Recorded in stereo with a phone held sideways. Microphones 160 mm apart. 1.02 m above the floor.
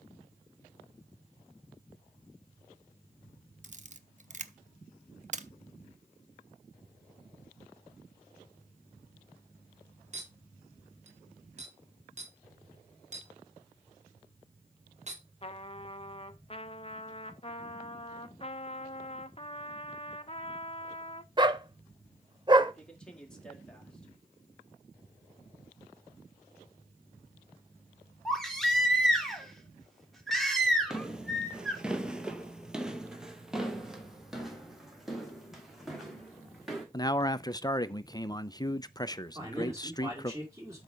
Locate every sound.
3.6 s a camera shutter: 50° right (ahead or behind), 0.6 m
10.1 s a clink: 45° right (ahead or behind), 1.9 m
15.4 s a trumpet: 35° left (ahead or behind), 0.7 m
21.4 s a dog barking: 30° right (ahead or behind), 0.8 m
22.8 s a man speaking: 5° left (ahead or behind), 2 m
28.2 s a baby crying: centre (ahead or behind), 2 m
30.9 s footsteps: 5° right (ahead or behind), 1.3 m; by 36.8 s centre (ahead or behind), 3.5 m
36.9 s a man speaking: 25° left (ahead or behind), 0.5 m
39.4 s a man speaking: 20° right (ahead or behind), 4 m